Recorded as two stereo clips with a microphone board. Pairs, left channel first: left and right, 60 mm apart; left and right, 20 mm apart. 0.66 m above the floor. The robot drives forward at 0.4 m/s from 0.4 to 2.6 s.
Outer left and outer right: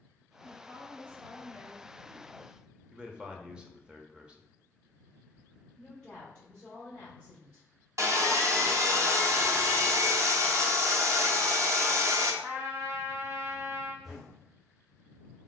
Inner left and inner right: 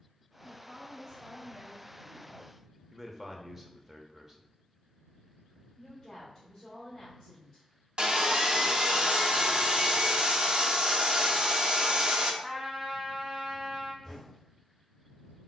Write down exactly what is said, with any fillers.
The problem is finding the right key. You made a fine use of the third person. No doubt. It was all an accident.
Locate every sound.
0.4 s a woman speaking: 30° right (ahead or behind), 1.7 m; by 2.4 s 45° right (ahead or behind), 1.2 m
2.9 s a man speaking: 15° right (ahead or behind), 0.6 m
5.8 s a woman speaking: 15° left (ahead or behind), 1.5 m
8.0 s sawing: 60° right (ahead or behind), 0.5 m
12.4 s a trumpet: 30° right (ahead or behind), 1.1 m
14.0 s knocking: 5° left (ahead or behind), 2 m